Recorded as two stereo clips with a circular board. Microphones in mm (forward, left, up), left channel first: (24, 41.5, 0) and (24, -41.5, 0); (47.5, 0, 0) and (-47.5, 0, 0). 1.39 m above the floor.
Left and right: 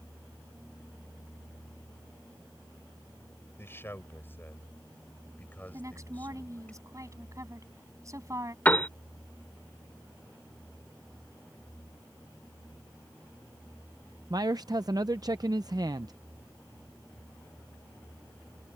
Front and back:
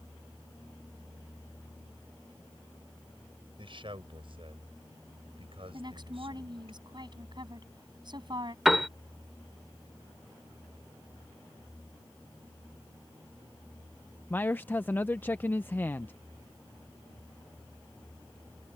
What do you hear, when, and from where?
3.6 s a man speaking: 150° left; by 6.7 s 165° left
5.7 s a woman speaking: 140° right
8.7 s a piano: 95° left
14.3 s a man speaking: 65° right